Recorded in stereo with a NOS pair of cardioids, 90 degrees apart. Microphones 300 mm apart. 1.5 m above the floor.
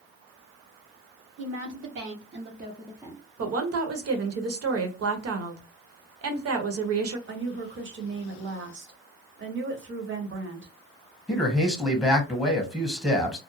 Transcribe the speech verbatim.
He mounted the bank and looked over the fence. But one thought was given to the story of Black Donald, and that was a reassurance. I knew her Christian name at last. I knew it through Van Brandt. Peter hastily backed away a few steps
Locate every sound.
1.4 s a woman speaking: 65° right, 1.0 m; by 3.2 s straight ahead, 0.7 m
3.4 s a woman speaking: 50° right, 0.9 m
7.3 s a woman speaking: 40° right, 1.0 m
11.3 s a man speaking: straight ahead, 1.2 m